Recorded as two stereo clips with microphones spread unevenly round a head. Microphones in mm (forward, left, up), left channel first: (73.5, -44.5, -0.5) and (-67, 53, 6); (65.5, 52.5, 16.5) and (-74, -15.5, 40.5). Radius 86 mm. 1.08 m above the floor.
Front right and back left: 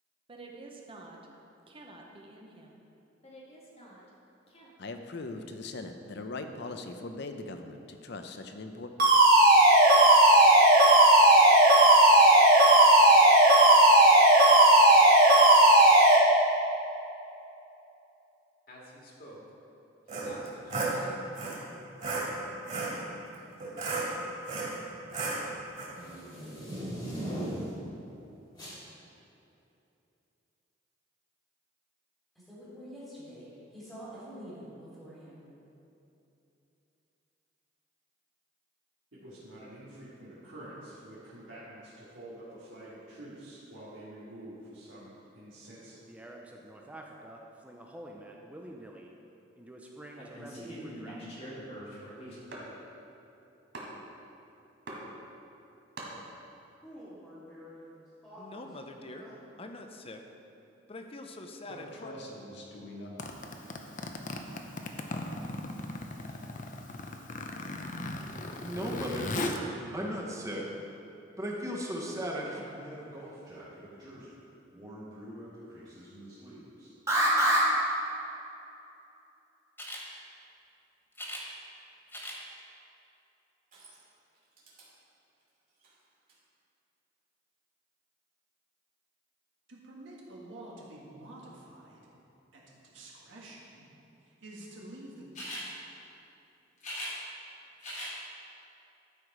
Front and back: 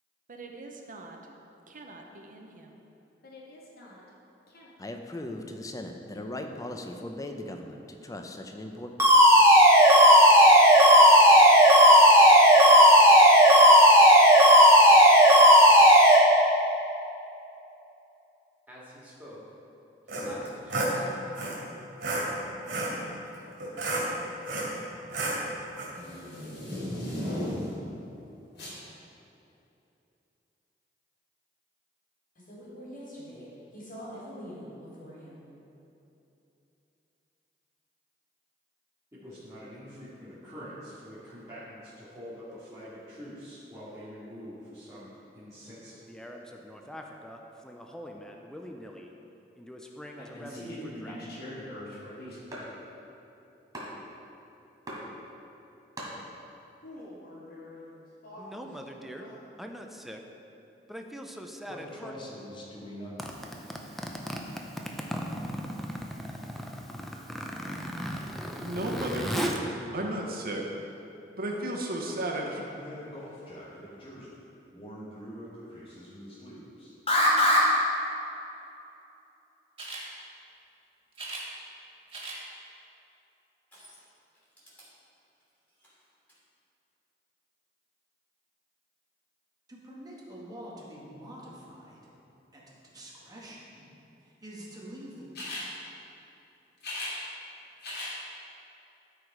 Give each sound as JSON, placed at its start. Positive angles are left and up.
{"t": 0.3, "sound": "a woman speaking", "azimuth_deg": -165, "distance_m": 0.9}
{"t": 3.2, "sound": "a woman speaking", "azimuth_deg": 20, "distance_m": 1.9}
{"t": 4.8, "sound": "a man speaking", "azimuth_deg": -35, "distance_m": 0.6}
{"t": 9.0, "sound": "a fire alarm", "azimuth_deg": 130, "distance_m": 1.8}
{"t": 18.7, "sound": "a man speaking", "azimuth_deg": -75, "distance_m": 1.7}
{"t": 20.1, "sound": "sawing", "azimuth_deg": -165, "distance_m": 2.5}
{"t": 25.9, "sound": "tape being pulled", "azimuth_deg": 30, "distance_m": 3.5}
{"t": 32.4, "sound": "a woman speaking", "azimuth_deg": 55, "distance_m": 3.0}
{"t": 39.1, "sound": "a man speaking", "azimuth_deg": 135, "distance_m": 2.0}
{"t": 46.1, "sound": "a man speaking", "azimuth_deg": 75, "distance_m": 0.6}
{"t": 50.2, "sound": "a man speaking", "azimuth_deg": 20, "distance_m": 3.5}
{"t": 52.5, "sound": "chopping", "azimuth_deg": 145, "distance_m": 1.8}
{"t": 56.8, "sound": "a woman speaking", "azimuth_deg": 40, "distance_m": 2.5}
{"t": 58.4, "sound": "a man speaking", "azimuth_deg": -55, "distance_m": 0.6}
{"t": 61.7, "sound": "a man speaking", "azimuth_deg": -30, "distance_m": 1.6}
{"t": 63.2, "sound": "a zipper", "azimuth_deg": -55, "distance_m": 0.6}
{"t": 68.6, "sound": "a man speaking", "azimuth_deg": -145, "distance_m": 1.2}
{"t": 72.7, "sound": "a man speaking", "azimuth_deg": 80, "distance_m": 1.5}
{"t": 77.1, "sound": "an alarm", "azimuth_deg": 75, "distance_m": 2.0}
{"t": 79.8, "sound": "a camera shutter", "azimuth_deg": -110, "distance_m": 1.2}
{"t": 83.7, "sound": "crushing", "azimuth_deg": 105, "distance_m": 3.0}
{"t": 89.7, "sound": "a man speaking", "azimuth_deg": 140, "distance_m": 1.9}
{"t": 95.3, "sound": "a camera shutter", "azimuth_deg": 10, "distance_m": 3.0}